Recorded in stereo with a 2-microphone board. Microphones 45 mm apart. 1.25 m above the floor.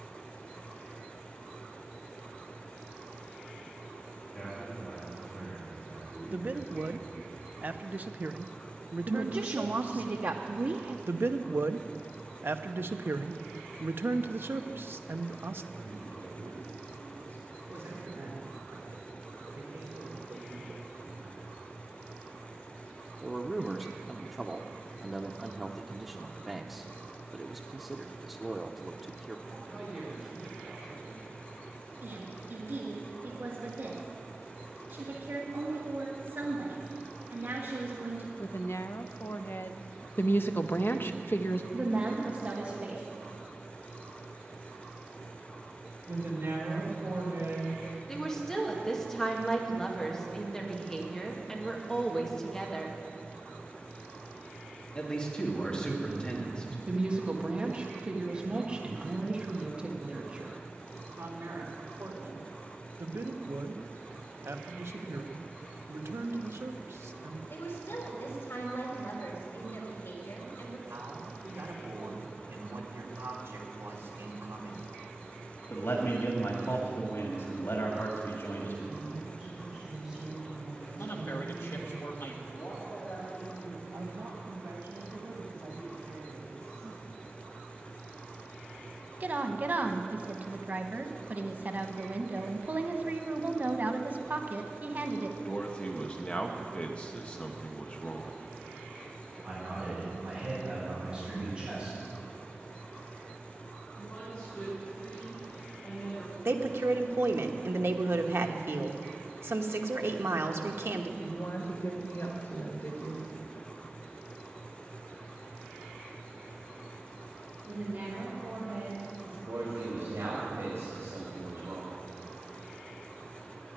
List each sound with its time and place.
4.3 s a man speaking: 25° left (ahead or behind), 3 m
6.3 s a man speaking: 40° right (ahead or behind), 0.6 m
9.1 s a woman speaking: 60° right (ahead or behind), 0.7 m
11.1 s a man speaking: 55° right (ahead or behind), 0.7 m
15.8 s a man speaking: 75° right (ahead or behind), 4 m
17.6 s a man speaking: 75° right (ahead or behind), 4.5 m
23.2 s a man speaking: centre (ahead or behind), 0.6 m
29.5 s a man speaking: 5° right (ahead or behind), 4.5 m
32.0 s a woman speaking: 70° right (ahead or behind), 2 m
38.4 s a woman speaking: 65° left (ahead or behind), 0.7 m
40.2 s a woman speaking: 55° left (ahead or behind), 0.8 m
41.7 s a woman speaking: 35° right (ahead or behind), 1.6 m
46.1 s a woman speaking: 55° right (ahead or behind), 4 m
48.1 s a woman speaking: 15° left (ahead or behind), 2 m
55.0 s a man speaking: 20° left (ahead or behind), 2.5 m
56.9 s a woman speaking: 25° right (ahead or behind), 1.5 m
61.2 s a woman speaking: 80° right, 3 m
63.0 s a man speaking: 80° right, 1.0 m
67.5 s a woman speaking: 70° left (ahead or behind), 3.5 m
70.9 s a man speaking: 75° right (ahead or behind), 3 m
75.7 s a man speaking: 65° left (ahead or behind), 1.9 m
78.9 s a woman speaking: 15° right (ahead or behind), 6 m
81.0 s a man speaking: 70° left (ahead or behind), 1.7 m
82.4 s a man speaking: 60° left (ahead or behind), 3 m
83.9 s a woman speaking: 70° right (ahead or behind), 2 m
89.2 s a woman speaking: 40° right (ahead or behind), 1.1 m
95.5 s a man speaking: 30° left (ahead or behind), 1.1 m
99.4 s a man speaking: 25° right (ahead or behind), 6.5 m
104.0 s a woman speaking: 35° left (ahead or behind), 5 m
106.5 s a woman speaking: 70° right (ahead or behind), 1.2 m
111.2 s a woman speaking: 70° left (ahead or behind), 1.7 m
117.7 s a woman speaking: 45° right (ahead or behind), 5 m
119.5 s a man speaking: 65° right (ahead or behind), 4 m